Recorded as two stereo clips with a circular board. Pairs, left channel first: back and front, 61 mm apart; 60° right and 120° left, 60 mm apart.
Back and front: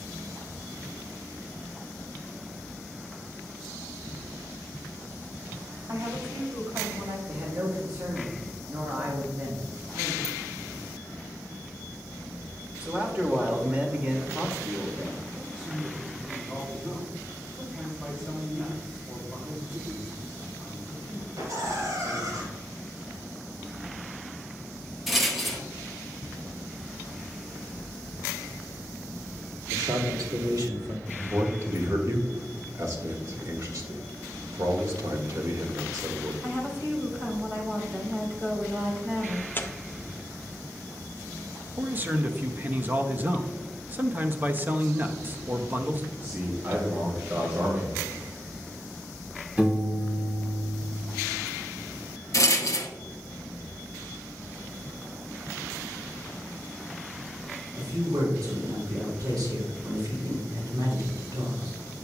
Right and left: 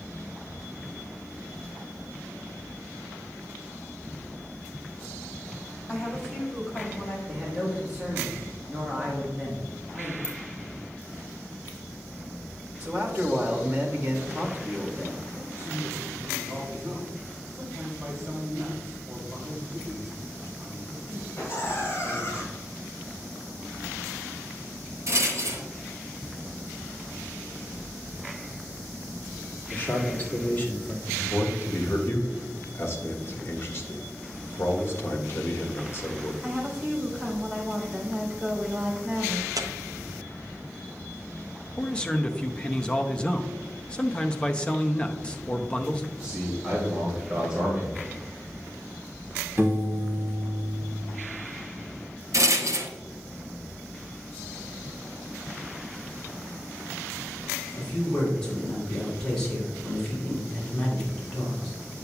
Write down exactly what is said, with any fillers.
I have a few who come when I have no concern, nor I with men. So after a while, the man began to constantly with them. An explanation from Boy, did he hurt you? Asked Nancy anxiously. For all this time, Betty had not said a word. I have a few who come when I want them, and I have to go in like manner. Horace earned a few pennies all his own, sometimes by selling nuts or bundles. See, I belong to God's army. A few words will not be out of place here. If you can, that might be the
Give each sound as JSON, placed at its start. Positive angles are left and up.
{"t": 5.9, "sound": "a woman speaking", "azimuth_deg": 20, "distance_m": 3.5}
{"t": 7.3, "sound": "a man speaking", "azimuth_deg": 45, "distance_m": 1.4}
{"t": 10.2, "sound": "a ringtone", "azimuth_deg": -10, "distance_m": 2.5}
{"t": 12.8, "sound": "a man speaking", "azimuth_deg": 60, "distance_m": 2.0}
{"t": 15.4, "sound": "a man speaking", "azimuth_deg": 65, "distance_m": 3.0}
{"t": 21.4, "sound": "laughter", "azimuth_deg": -20, "distance_m": 3.5}
{"t": 25.1, "sound": "a rattle", "azimuth_deg": 90, "distance_m": 1.4}
{"t": 29.7, "sound": "a man speaking", "azimuth_deg": 0, "distance_m": 1.9}
{"t": 31.1, "sound": "a man speaking", "azimuth_deg": -15, "distance_m": 1.6}
{"t": 36.4, "sound": "a woman speaking", "azimuth_deg": 55, "distance_m": 3.0}
{"t": 39.5, "sound": "tearing paper", "azimuth_deg": 125, "distance_m": 0.5}
{"t": 41.8, "sound": "a man speaking", "azimuth_deg": -10, "distance_m": 0.6}
{"t": 46.2, "sound": "a man speaking", "azimuth_deg": 50, "distance_m": 2.0}
{"t": 49.6, "sound": "a piano", "azimuth_deg": 70, "distance_m": 1.4}
{"t": 52.3, "sound": "a rattle", "azimuth_deg": 150, "distance_m": 0.8}
{"t": 57.8, "sound": "a man speaking", "azimuth_deg": 15, "distance_m": 3.0}